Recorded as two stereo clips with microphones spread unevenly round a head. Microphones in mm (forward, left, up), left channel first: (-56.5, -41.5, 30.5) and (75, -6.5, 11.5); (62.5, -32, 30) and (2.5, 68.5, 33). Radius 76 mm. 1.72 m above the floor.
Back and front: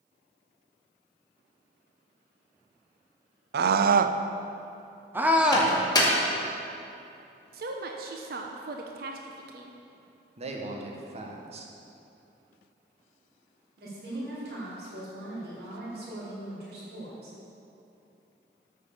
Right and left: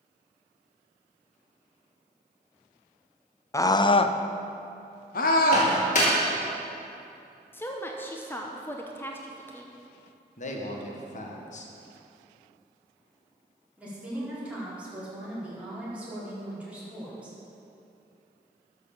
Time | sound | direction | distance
3.5 | a scream | 10° left | 0.7 m
5.5 | a microwave | 105° right | 2 m
7.5 | a woman speaking | 10° left | 0.8 m
10.4 | a man speaking | 35° right | 1.6 m
13.8 | a woman speaking | 40° left | 4.5 m